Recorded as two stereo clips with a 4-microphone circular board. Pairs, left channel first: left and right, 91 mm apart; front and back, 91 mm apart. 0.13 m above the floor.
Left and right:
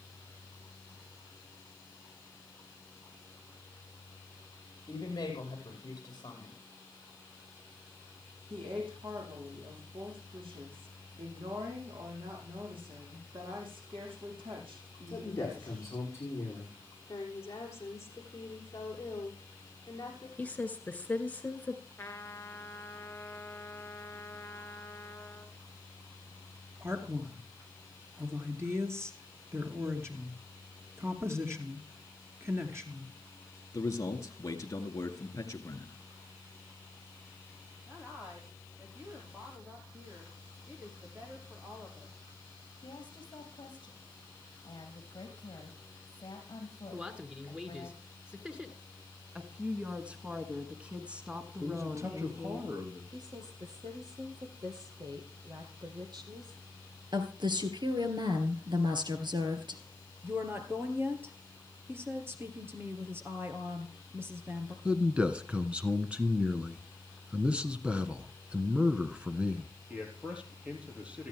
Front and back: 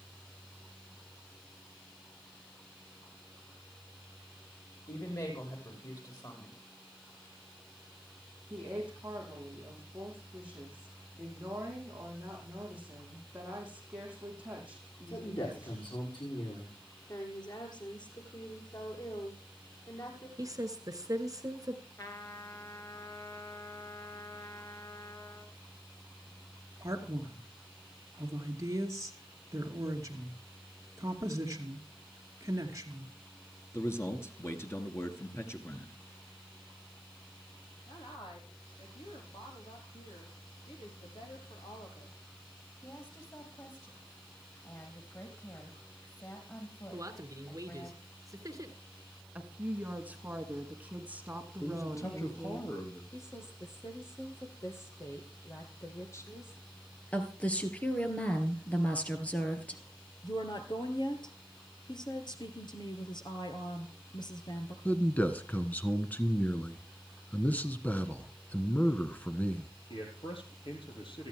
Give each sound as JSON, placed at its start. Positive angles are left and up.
{"t": 4.9, "sound": "a woman speaking", "azimuth_deg": 45, "distance_m": 5.5}
{"t": 8.5, "sound": "a woman speaking", "azimuth_deg": -105, "distance_m": 6.5}
{"t": 15.1, "sound": "a man speaking", "azimuth_deg": 30, "distance_m": 9.0}
{"t": 17.1, "sound": "a woman speaking", "azimuth_deg": 35, "distance_m": 7.5}
{"t": 20.4, "sound": "a woman speaking", "azimuth_deg": 155, "distance_m": 1.4}
{"t": 22.0, "sound": "a trumpet", "azimuth_deg": 35, "distance_m": 2.0}
{"t": 26.8, "sound": "a man speaking", "azimuth_deg": -140, "distance_m": 2.5}
{"t": 33.7, "sound": "a man speaking", "azimuth_deg": 50, "distance_m": 2.0}
{"t": 37.9, "sound": "a woman speaking", "azimuth_deg": -15, "distance_m": 5.5}
{"t": 42.8, "sound": "a woman speaking", "azimuth_deg": 50, "distance_m": 4.5}
{"t": 46.9, "sound": "a man speaking", "azimuth_deg": -160, "distance_m": 2.0}
{"t": 49.4, "sound": "a woman speaking", "azimuth_deg": -140, "distance_m": 1.5}
{"t": 51.6, "sound": "a man speaking", "azimuth_deg": -45, "distance_m": 3.0}
{"t": 53.1, "sound": "a woman speaking", "azimuth_deg": -55, "distance_m": 3.5}
{"t": 57.1, "sound": "a woman speaking", "azimuth_deg": -70, "distance_m": 2.5}
{"t": 60.2, "sound": "a woman speaking", "azimuth_deg": -25, "distance_m": 2.5}
{"t": 64.8, "sound": "a man speaking", "azimuth_deg": -35, "distance_m": 1.2}
{"t": 69.9, "sound": "a man speaking", "azimuth_deg": -15, "distance_m": 4.0}